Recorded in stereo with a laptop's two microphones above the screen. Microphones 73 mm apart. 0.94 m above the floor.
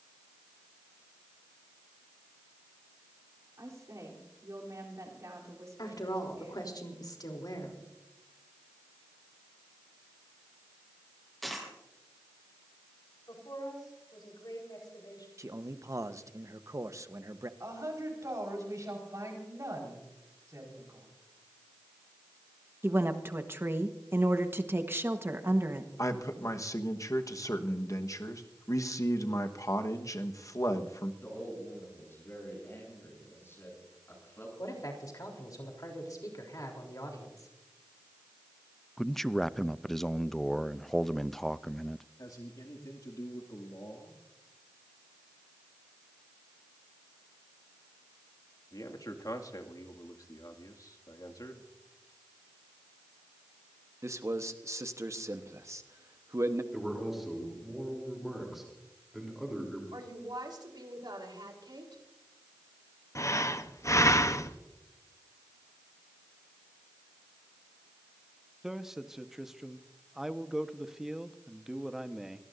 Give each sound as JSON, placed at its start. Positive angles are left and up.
{"t": 3.6, "sound": "a woman speaking", "side_deg": -50, "distance_m": 3.5}
{"t": 5.8, "sound": "a woman speaking", "side_deg": 65, "distance_m": 3.5}
{"t": 11.4, "sound": "a dropped coin", "side_deg": 0, "distance_m": 2.5}
{"t": 13.3, "sound": "a woman speaking", "side_deg": 65, "distance_m": 4.5}
{"t": 15.4, "sound": "a man speaking", "side_deg": -45, "distance_m": 1.0}
{"t": 17.6, "sound": "a woman speaking", "side_deg": -50, "distance_m": 5.0}
{"t": 22.8, "sound": "a woman speaking", "side_deg": -30, "distance_m": 1.2}
{"t": 26.0, "sound": "a man speaking", "side_deg": 50, "distance_m": 1.2}
{"t": 31.2, "sound": "a man speaking", "side_deg": 35, "distance_m": 10.0}
{"t": 34.6, "sound": "a man speaking", "side_deg": 55, "distance_m": 3.5}
{"t": 39.0, "sound": "a man speaking", "side_deg": 5, "distance_m": 0.5}
{"t": 42.2, "sound": "a man speaking", "side_deg": 60, "distance_m": 2.0}
{"t": 48.7, "sound": "a man speaking", "side_deg": 55, "distance_m": 2.0}
{"t": 54.0, "sound": "a man speaking", "side_deg": -45, "distance_m": 1.1}
{"t": 56.7, "sound": "a man speaking", "side_deg": 0, "distance_m": 3.5}
{"t": 59.9, "sound": "a woman speaking", "side_deg": -75, "distance_m": 4.0}
{"t": 63.1, "sound": "breathing", "side_deg": 45, "distance_m": 0.9}
{"t": 68.6, "sound": "a man speaking", "side_deg": -5, "distance_m": 1.1}